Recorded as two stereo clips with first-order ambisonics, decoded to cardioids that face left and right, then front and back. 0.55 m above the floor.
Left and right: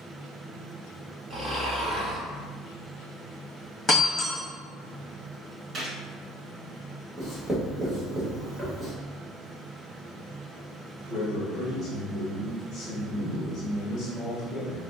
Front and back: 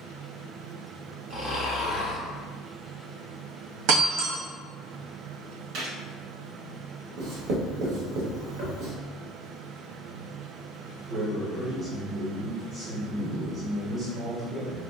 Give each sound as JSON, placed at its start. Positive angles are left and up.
{"t": 1.3, "sound": "snoring", "azimuth_deg": -160, "distance_m": 1.4}
{"t": 3.9, "sound": "breaking glass", "azimuth_deg": 165, "distance_m": 1.6}
{"t": 5.7, "sound": "a gunshot", "azimuth_deg": -155, "distance_m": 0.9}
{"t": 7.2, "sound": "writing", "azimuth_deg": -175, "distance_m": 1.2}
{"t": 11.1, "sound": "a man speaking", "azimuth_deg": 140, "distance_m": 1.0}